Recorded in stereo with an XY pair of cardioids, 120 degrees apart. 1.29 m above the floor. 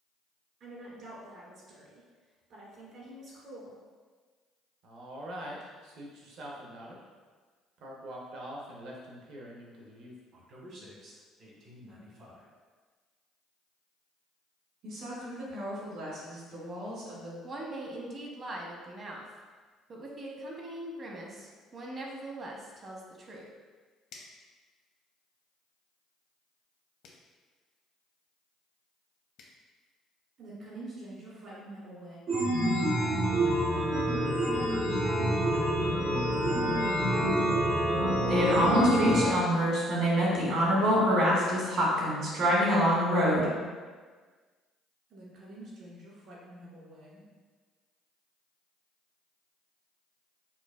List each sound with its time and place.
0.6 s a woman speaking: 60° right, 1.6 m
4.8 s a man speaking: 70° right, 0.8 m
10.3 s a man speaking: 65° right, 1.4 m
14.8 s a woman speaking: 70° right, 1.9 m
17.4 s a woman speaking: 40° right, 0.8 m
24.1 s a finger snap: 70° left, 0.7 m
30.4 s a woman speaking: 65° right, 1.7 m
32.3 s a chime: 65° right, 1.9 m
38.3 s a woman speaking: 70° right, 1.7 m
45.1 s a woman speaking: 65° right, 1.6 m